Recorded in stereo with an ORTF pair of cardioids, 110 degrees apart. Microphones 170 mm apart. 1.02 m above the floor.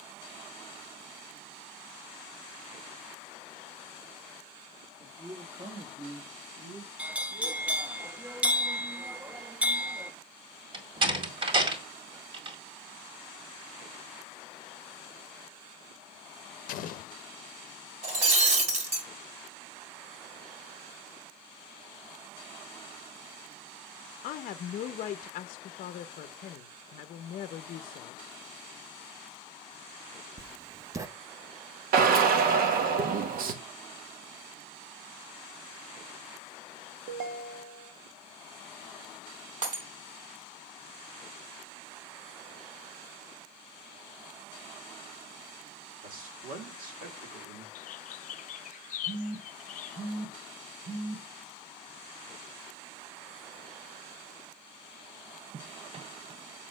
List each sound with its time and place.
5.0 s a woman speaking: 15° right, 2.0 m; by 6.9 s 50° right, 1.9 m
7.0 s a bell: 10° right, 0.8 m
10.7 s a door slam: 35° right, 2.5 m
16.7 s an explosion: 60° left, 0.7 m
18.0 s breaking glass: 50° right, 2.5 m
24.2 s a woman speaking: 55° left, 0.6 m
30.4 s writing: 20° right, 0.8 m
31.9 s a drill: 65° right, 1.2 m
37.1 s a ringtone: 60° right, 1.2 m
39.6 s breaking glass: 60° right, 3 m
46.0 s a man speaking: 60° right, 2.5 m
47.8 s a bird: 55° left, 0.6 m
49.0 s a phone buzzing: 50° right, 1.9 m
55.5 s a zipper: 35° right, 0.5 m